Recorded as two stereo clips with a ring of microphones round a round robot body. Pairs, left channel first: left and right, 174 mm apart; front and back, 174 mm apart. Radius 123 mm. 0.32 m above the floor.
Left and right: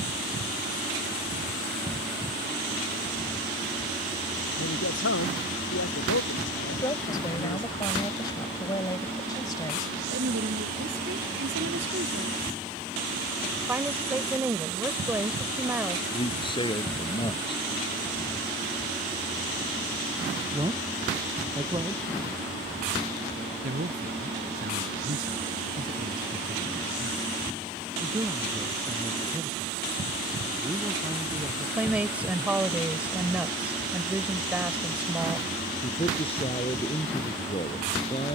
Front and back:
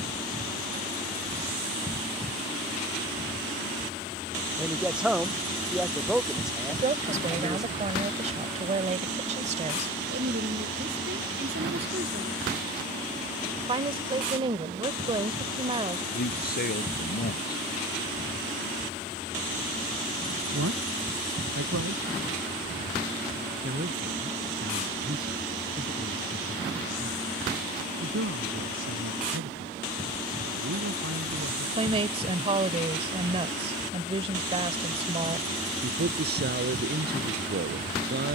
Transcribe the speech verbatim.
When he gets home, he has to go to his hand. Rick is way around the corner of the shop to where lay the kitchen stairs. Finest place in England, worth going fifty miles. We've sailed for months. What? That's right. There is a sound inside. If it is the door is we will find the playmates and holidays and nuts and visions vast and small. You put the salad into the tray.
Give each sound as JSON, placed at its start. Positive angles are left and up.
{"t": 4.6, "sound": "a man speaking", "azimuth_deg": 95}
{"t": 6.7, "sound": "a woman speaking", "azimuth_deg": 155}
{"t": 10.1, "sound": "a woman speaking", "azimuth_deg": -130}
{"t": 13.4, "sound": "a woman speaking", "azimuth_deg": -160}
{"t": 16.1, "sound": "a man speaking", "azimuth_deg": 30}
{"t": 20.5, "sound": "a man speaking", "azimuth_deg": -165}
{"t": 23.6, "sound": "a man speaking", "azimuth_deg": -135}
{"t": 28.0, "sound": "a man speaking", "azimuth_deg": -170}
{"t": 31.7, "sound": "a woman speaking", "azimuth_deg": -165}
{"t": 35.8, "sound": "a man speaking", "azimuth_deg": 160}